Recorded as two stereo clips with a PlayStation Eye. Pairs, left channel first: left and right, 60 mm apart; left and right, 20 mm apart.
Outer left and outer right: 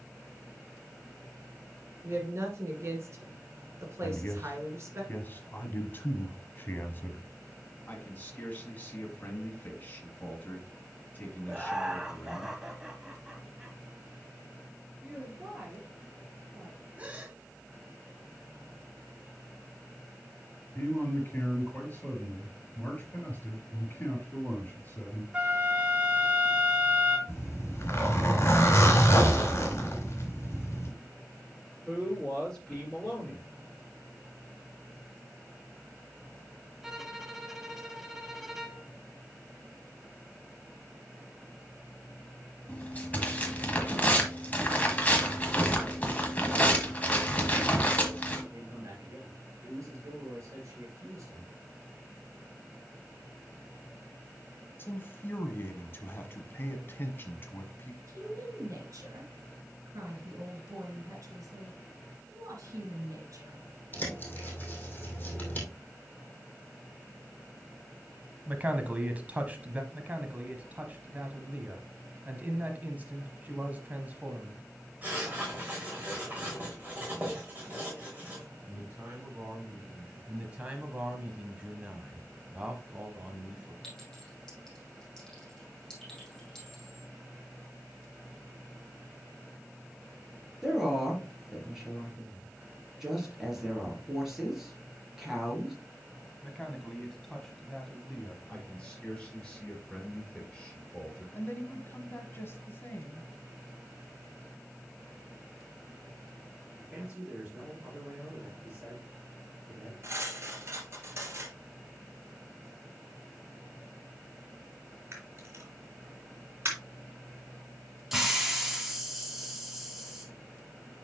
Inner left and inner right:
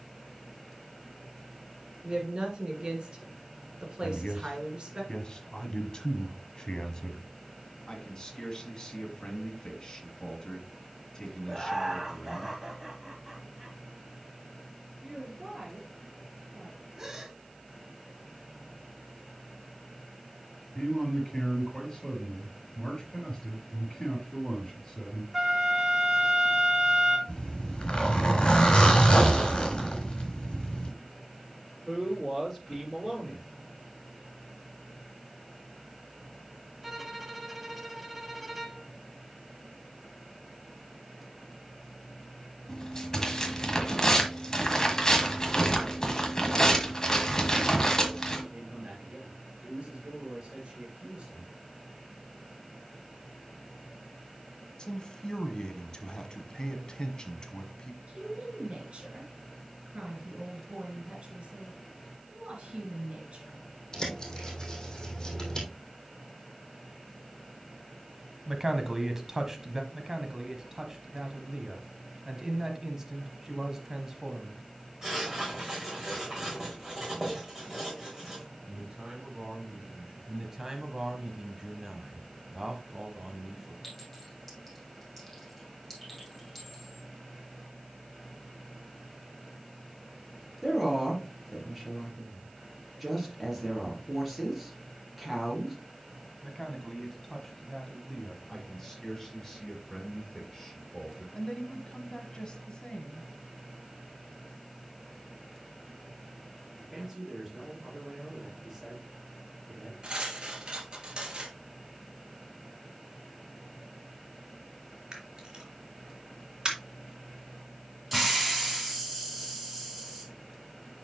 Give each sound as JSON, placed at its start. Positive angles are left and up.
{"t": 2.0, "sound": "a woman speaking", "side_deg": -50, "distance_m": 2.0}
{"t": 4.0, "sound": "a man speaking", "side_deg": 35, "distance_m": 1.2}
{"t": 7.9, "sound": "a man speaking", "side_deg": 25, "distance_m": 2.0}
{"t": 11.5, "sound": "laughter", "side_deg": -10, "distance_m": 1.1}
{"t": 15.0, "sound": "a woman speaking", "side_deg": -25, "distance_m": 4.0}
{"t": 17.0, "sound": "a gasp", "side_deg": -25, "distance_m": 1.3}
{"t": 20.8, "sound": "a man speaking", "side_deg": 35, "distance_m": 4.0}
{"t": 25.3, "sound": "a flute", "side_deg": -25, "distance_m": 1.9}
{"t": 27.3, "sound": "a zipper", "side_deg": 45, "distance_m": 3.0}
{"t": 31.9, "sound": "a man speaking", "side_deg": 15, "distance_m": 3.5}
{"t": 36.8, "sound": "a violin", "side_deg": -5, "distance_m": 0.9}
{"t": 42.7, "sound": "tearing paper", "side_deg": 25, "distance_m": 1.4}
{"t": 48.5, "sound": "a man speaking", "side_deg": -55, "distance_m": 2.5}
{"t": 54.8, "sound": "a man speaking", "side_deg": 35, "distance_m": 1.3}
{"t": 58.1, "sound": "a woman speaking", "side_deg": -60, "distance_m": 2.0}
{"t": 63.9, "sound": "a bird", "side_deg": 25, "distance_m": 2.5}
{"t": 68.5, "sound": "a man speaking", "side_deg": -25, "distance_m": 1.1}
{"t": 69.9, "sound": "a man speaking", "side_deg": -30, "distance_m": 1.1}
{"t": 75.0, "sound": "writing", "side_deg": -30, "distance_m": 5.0}
{"t": 78.6, "sound": "a man speaking", "side_deg": -25, "distance_m": 1.9}
{"t": 80.3, "sound": "a man speaking", "side_deg": -25, "distance_m": 1.0}
{"t": 83.8, "sound": "a clink", "side_deg": 5, "distance_m": 5.5}
{"t": 90.6, "sound": "a woman speaking", "side_deg": -10, "distance_m": 3.0}
{"t": 96.4, "sound": "a man speaking", "side_deg": 5, "distance_m": 1.2}
{"t": 98.5, "sound": "a man speaking", "side_deg": 5, "distance_m": 4.5}
{"t": 101.3, "sound": "a woman speaking", "side_deg": 35, "distance_m": 1.3}
{"t": 106.8, "sound": "a man speaking", "side_deg": -25, "distance_m": 4.5}
{"t": 110.0, "sound": "cutlery clinking", "side_deg": -50, "distance_m": 2.0}
{"t": 115.1, "sound": "a camera shutter", "side_deg": -45, "distance_m": 2.5}
{"t": 118.1, "sound": "a hiss", "side_deg": -10, "distance_m": 2.0}